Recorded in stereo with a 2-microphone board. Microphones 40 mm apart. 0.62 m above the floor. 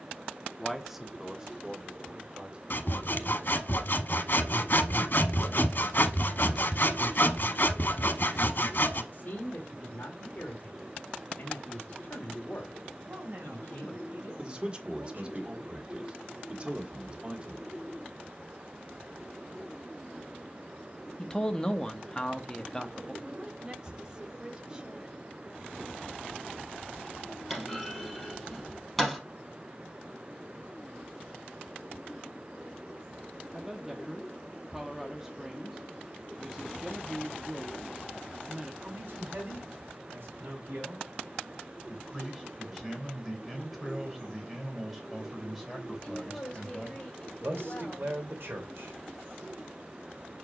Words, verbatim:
White symbols bordered the garden. It seemed that you could not be irritated, and that you were determined to work. Well, now, King. The switchboards must be operated. The telephone's vital. He told no one how he had got the book. Next to secret chair. Heather Decker, Colorado Springs, Missus Genevieve Williams, and then a coming too heavy? That's Pinocchio. The priest examined the entrails of the animals offered in sacrifice and died. Thus declared the church.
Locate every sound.
0.6 s a man speaking: centre (ahead or behind), 0.9 m; by 2.6 s 25° right (ahead or behind), 1.9 m
2.7 s sawing: 60° left (ahead or behind), 0.8 m
9.1 s a man speaking: 50° left (ahead or behind), 1.4 m
13.1 s a woman speaking: 45° right (ahead or behind), 2.5 m
14.4 s a man speaking: 30° right (ahead or behind), 1.4 m
21.2 s a man speaking: 15° left (ahead or behind), 0.7 m
23.2 s a woman speaking: 20° right (ahead or behind), 1.3 m
27.5 s a clunk: 5° left (ahead or behind), 3.5 m
33.5 s a woman speaking: 10° right (ahead or behind), 0.9 m
38.8 s a man speaking: 55° right (ahead or behind), 3.5 m
41.9 s a man speaking: centre (ahead or behind), 3.5 m
46.0 s a woman speaking: 25° left (ahead or behind), 2.5 m
47.4 s a man speaking: 65° right (ahead or behind), 2.5 m